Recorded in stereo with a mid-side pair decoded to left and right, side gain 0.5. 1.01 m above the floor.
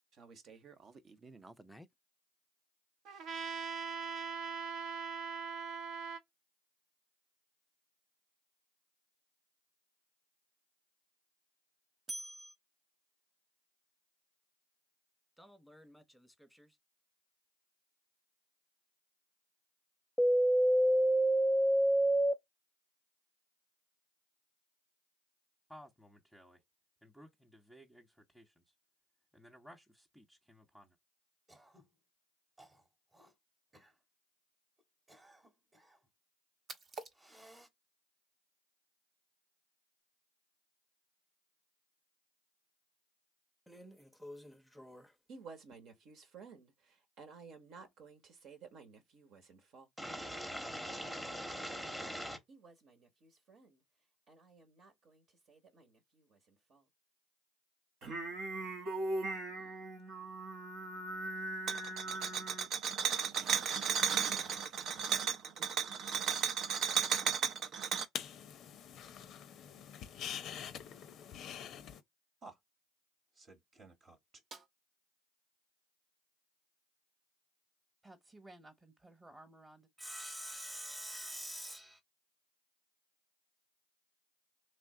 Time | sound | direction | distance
0.1 | a man speaking | 65° right | 1.3 m
3.0 | a trumpet | 70° right | 0.8 m
12.1 | a bell | 30° right | 0.6 m
15.4 | a man speaking | 5° right | 1.2 m
20.2 | an alarm | straight ahead | 0.9 m
25.7 | a man speaking | straight ahead | 1.0 m
31.5 | throat clearing | 20° right | 1.1 m
36.7 | a splash | 45° right | 0.9 m
43.7 | a drawer | straight ahead | 0.7 m
45.3 | a woman speaking | 70° right | 1.2 m
50.0 | boiling | 5° right | 0.9 m
52.5 | a woman speaking | 60° right | 1.1 m
58.0 | singing | 70° right | 1.4 m
61.7 | a rattle | 60° right | 0.6 m
68.2 | writing | 60° left | 0.5 m
72.4 | a man speaking | 45° right | 1.1 m
74.5 | a snare drum | 55° right | 1.0 m
78.0 | a woman speaking | 20° right | 1.1 m
80.0 | sawing | 10° right | 1.0 m